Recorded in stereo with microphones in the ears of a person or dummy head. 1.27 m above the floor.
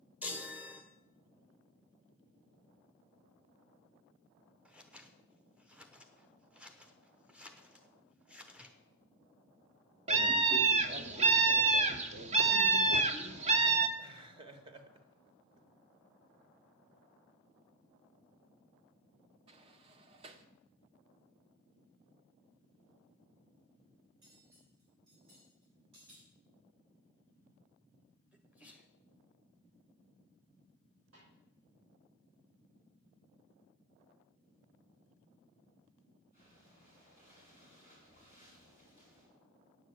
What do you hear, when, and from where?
0.2 s a chime: 10° right (ahead or behind), 1.1 m
4.7 s scissors: 10° right (ahead or behind), 0.8 m
10.1 s a scream: 35° right (ahead or behind), 1.6 m
14.0 s laughter: 30° right (ahead or behind), 1.7 m
19.5 s a sliding door: 35° right (ahead or behind), 1.0 m
24.2 s cutlery clinking: 60° right (ahead or behind), 6 m
28.3 s a sneeze: 10° right (ahead or behind), 1.3 m
31.1 s a snare drum: 75° right (ahead or behind), 6.5 m
36.3 s breathing: 45° right (ahead or behind), 6.5 m